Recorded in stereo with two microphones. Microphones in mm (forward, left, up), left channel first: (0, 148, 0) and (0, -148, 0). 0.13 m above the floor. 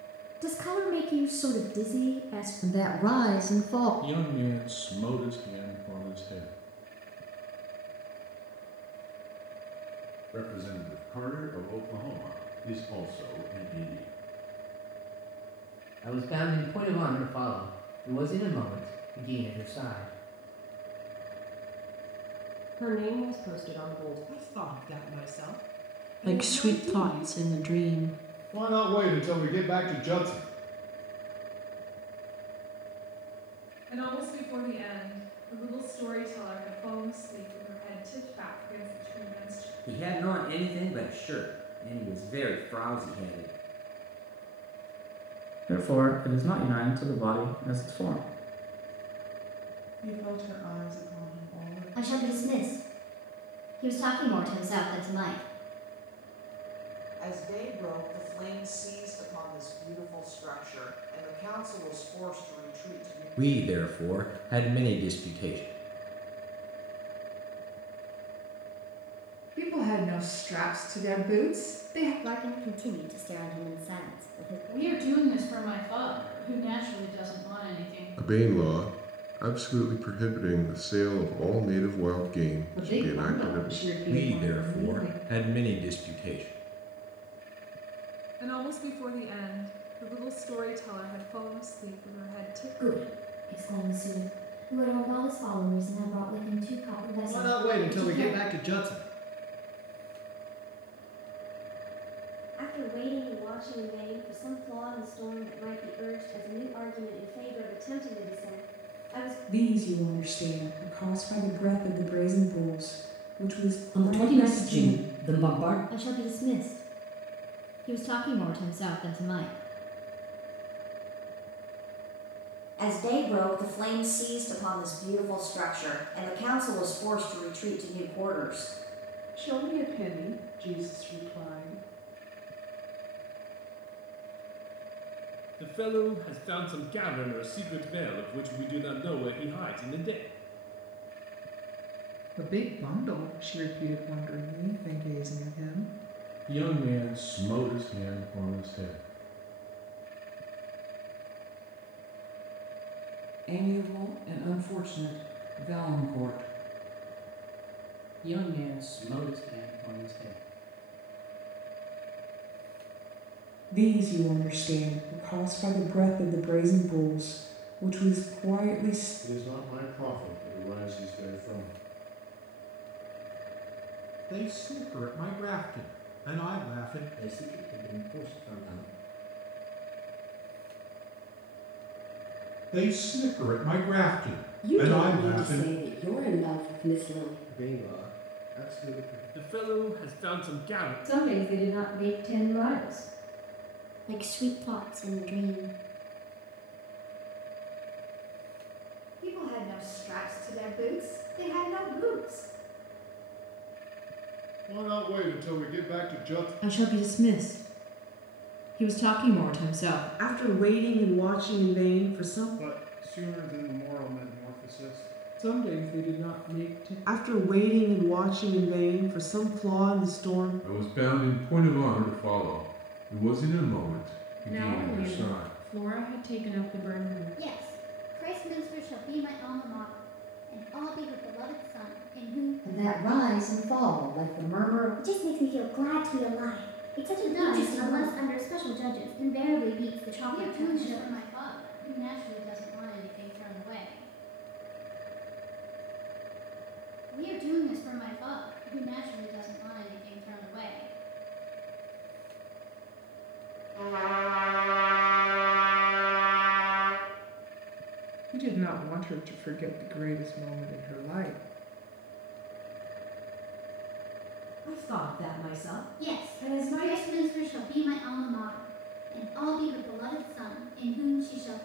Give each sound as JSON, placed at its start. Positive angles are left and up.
{"t": 0.4, "sound": "a woman speaking", "side_deg": -10, "distance_m": 1.2}
{"t": 2.6, "sound": "a woman speaking", "side_deg": 15, "distance_m": 1.5}
{"t": 4.0, "sound": "a man speaking", "side_deg": 20, "distance_m": 1.6}
{"t": 10.3, "sound": "a man speaking", "side_deg": 10, "distance_m": 4.0}
{"t": 16.0, "sound": "a man speaking", "side_deg": 10, "distance_m": 4.0}
{"t": 22.8, "sound": "a woman speaking", "side_deg": 15, "distance_m": 1.8}
{"t": 24.3, "sound": "a woman speaking", "side_deg": -25, "distance_m": 1.7}
{"t": 26.2, "sound": "a woman speaking", "side_deg": 0, "distance_m": 1.3}
{"t": 28.5, "sound": "a man speaking", "side_deg": 10, "distance_m": 3.5}
{"t": 33.9, "sound": "a woman speaking", "side_deg": -75, "distance_m": 4.5}
{"t": 39.9, "sound": "a man speaking", "side_deg": 10, "distance_m": 1.6}
{"t": 45.7, "sound": "a man speaking", "side_deg": 10, "distance_m": 1.8}
{"t": 50.0, "sound": "a woman speaking", "side_deg": 20, "distance_m": 6.0}
{"t": 52.0, "sound": "a woman speaking", "side_deg": -75, "distance_m": 4.0}
{"t": 57.2, "sound": "a woman speaking", "side_deg": -60, "distance_m": 5.5}
{"t": 63.4, "sound": "a man speaking", "side_deg": -15, "distance_m": 1.3}
{"t": 69.6, "sound": "a woman speaking", "side_deg": -40, "distance_m": 2.5}
{"t": 72.2, "sound": "a woman speaking", "side_deg": -15, "distance_m": 1.8}
{"t": 74.7, "sound": "a woman speaking", "side_deg": -65, "distance_m": 4.0}
{"t": 78.2, "sound": "a man speaking", "side_deg": 0, "distance_m": 1.2}
{"t": 82.8, "sound": "a woman speaking", "side_deg": -75, "distance_m": 4.5}
{"t": 84.1, "sound": "a man speaking", "side_deg": -30, "distance_m": 1.3}
{"t": 88.4, "sound": "a woman speaking", "side_deg": -10, "distance_m": 1.4}
{"t": 92.8, "sound": "a woman speaking", "side_deg": -65, "distance_m": 4.0}
{"t": 97.3, "sound": "a man speaking", "side_deg": 30, "distance_m": 1.6}
{"t": 102.6, "sound": "a woman speaking", "side_deg": 15, "distance_m": 4.5}
{"t": 109.5, "sound": "a woman speaking", "side_deg": 50, "distance_m": 2.5}
{"t": 113.9, "sound": "a man speaking", "side_deg": -15, "distance_m": 1.9}
{"t": 115.9, "sound": "a woman speaking", "side_deg": 20, "distance_m": 1.3}
{"t": 122.8, "sound": "a woman speaking", "side_deg": 35, "distance_m": 4.5}
{"t": 129.4, "sound": "a woman speaking", "side_deg": -75, "distance_m": 3.5}
{"t": 135.6, "sound": "a man speaking", "side_deg": 15, "distance_m": 1.6}
{"t": 142.4, "sound": "a woman speaking", "side_deg": -45, "distance_m": 1.8}
{"t": 146.5, "sound": "a man speaking", "side_deg": -15, "distance_m": 1.7}
{"t": 153.5, "sound": "a woman speaking", "side_deg": -60, "distance_m": 1.9}
{"t": 158.2, "sound": "a man speaking", "side_deg": -55, "distance_m": 3.0}
{"t": 163.7, "sound": "a woman speaking", "side_deg": -25, "distance_m": 2.0}
{"t": 169.2, "sound": "a man speaking", "side_deg": -70, "distance_m": 4.5}
{"t": 174.3, "sound": "a man speaking", "side_deg": 20, "distance_m": 1.1}
{"t": 177.2, "sound": "a man speaking", "side_deg": 50, "distance_m": 5.0}
{"t": 182.7, "sound": "a man speaking", "side_deg": -40, "distance_m": 3.5}
{"t": 184.6, "sound": "a woman speaking", "side_deg": 15, "distance_m": 2.5}
{"t": 187.5, "sound": "a man speaking", "side_deg": 45, "distance_m": 3.5}
{"t": 189.3, "sound": "a man speaking", "side_deg": 15, "distance_m": 1.5}
{"t": 191.1, "sound": "a woman speaking", "side_deg": 60, "distance_m": 2.5}
{"t": 194.1, "sound": "a woman speaking", "side_deg": -25, "distance_m": 1.4}
{"t": 199.2, "sound": "a woman speaking", "side_deg": -65, "distance_m": 5.0}
{"t": 204.7, "sound": "a man speaking", "side_deg": -25, "distance_m": 2.0}
{"t": 206.6, "sound": "a woman speaking", "side_deg": 25, "distance_m": 1.2}
{"t": 210.2, "sound": "a woman speaking", "side_deg": 50, "distance_m": 2.0}
{"t": 212.6, "sound": "a man speaking", "side_deg": -35, "distance_m": 2.0}
{"t": 215.4, "sound": "a woman speaking", "side_deg": 20, "distance_m": 1.1}
{"t": 217.1, "sound": "a woman speaking", "side_deg": -15, "distance_m": 1.2}
{"t": 220.6, "sound": "a man speaking", "side_deg": 45, "distance_m": 2.5}
{"t": 224.5, "sound": "a woman speaking", "side_deg": 35, "distance_m": 2.0}
{"t": 227.4, "sound": "a woman speaking", "side_deg": 10, "distance_m": 2.5}
{"t": 232.7, "sound": "a woman speaking", "side_deg": 35, "distance_m": 5.0}
{"t": 235.0, "sound": "a woman speaking", "side_deg": 20, "distance_m": 5.0}
{"t": 237.2, "sound": "a woman speaking", "side_deg": 30, "distance_m": 2.5}
{"t": 240.2, "sound": "a woman speaking", "side_deg": 65, "distance_m": 3.5}
{"t": 247.1, "sound": "a woman speaking", "side_deg": -60, "distance_m": 3.5}
{"t": 253.8, "sound": "a trumpet", "side_deg": -70, "distance_m": 4.5}
{"t": 258.3, "sound": "a woman speaking", "side_deg": -35, "distance_m": 1.7}
{"t": 264.6, "sound": "a woman speaking", "side_deg": 55, "distance_m": 2.5}
{"t": 266.0, "sound": "a woman speaking", "side_deg": 45, "distance_m": 2.5}